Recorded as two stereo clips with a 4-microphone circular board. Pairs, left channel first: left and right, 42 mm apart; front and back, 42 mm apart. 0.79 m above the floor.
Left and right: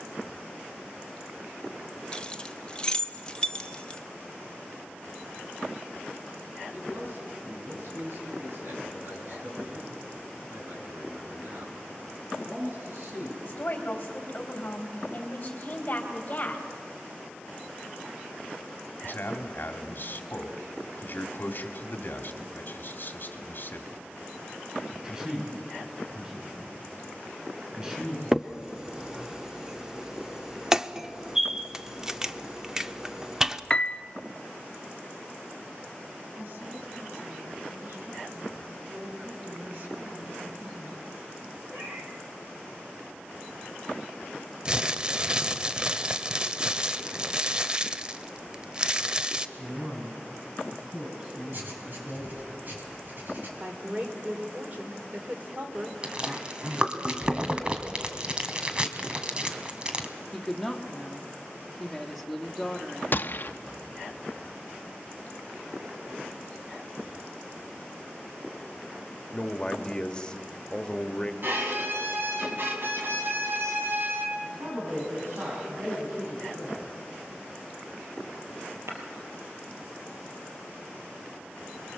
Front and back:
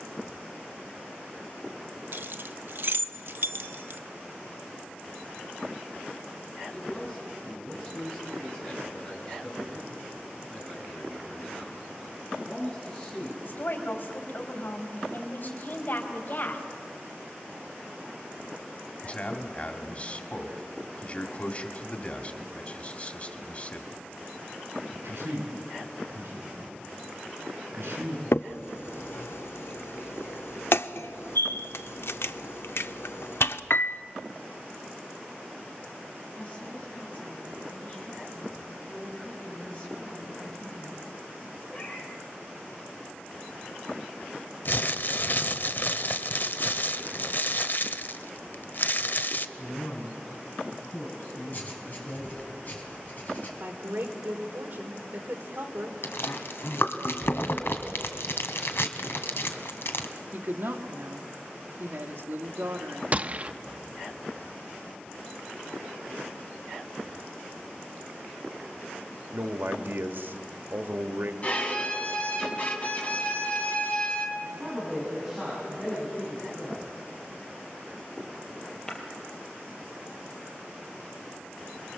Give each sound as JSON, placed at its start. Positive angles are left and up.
{"t": 2.1, "sound": "keys jangling", "azimuth_deg": 155, "distance_m": 0.9}
{"t": 6.7, "sound": "a man speaking", "azimuth_deg": -70, "distance_m": 10.0}
{"t": 13.4, "sound": "a woman speaking", "azimuth_deg": 35, "distance_m": 4.0}
{"t": 19.0, "sound": "a man speaking", "azimuth_deg": 55, "distance_m": 2.0}
{"t": 24.9, "sound": "a man speaking", "azimuth_deg": -160, "distance_m": 8.0}
{"t": 28.3, "sound": "a crack", "azimuth_deg": -15, "distance_m": 0.7}
{"t": 33.7, "sound": "a piano", "azimuth_deg": 25, "distance_m": 0.6}
{"t": 36.4, "sound": "a woman speaking", "azimuth_deg": -55, "distance_m": 8.5}
{"t": 41.7, "sound": "a cat meowing", "azimuth_deg": -55, "distance_m": 6.5}
{"t": 44.6, "sound": "crumpling", "azimuth_deg": -25, "distance_m": 0.8}
{"t": 49.6, "sound": "a man speaking", "azimuth_deg": -20, "distance_m": 6.5}
{"t": 51.5, "sound": "writing", "azimuth_deg": -50, "distance_m": 4.5}
{"t": 53.6, "sound": "a woman speaking", "azimuth_deg": -140, "distance_m": 3.5}
{"t": 56.0, "sound": "chewing", "azimuth_deg": -25, "distance_m": 1.8}
{"t": 60.3, "sound": "a woman speaking", "azimuth_deg": 180, "distance_m": 1.6}
{"t": 63.1, "sound": "a gunshot", "azimuth_deg": 125, "distance_m": 0.6}
{"t": 69.3, "sound": "a man speaking", "azimuth_deg": 155, "distance_m": 1.5}
{"t": 71.4, "sound": "a violin", "azimuth_deg": -55, "distance_m": 4.0}
{"t": 74.4, "sound": "a man speaking", "azimuth_deg": -95, "distance_m": 8.5}
{"t": 78.9, "sound": "breaking glass", "azimuth_deg": -75, "distance_m": 4.0}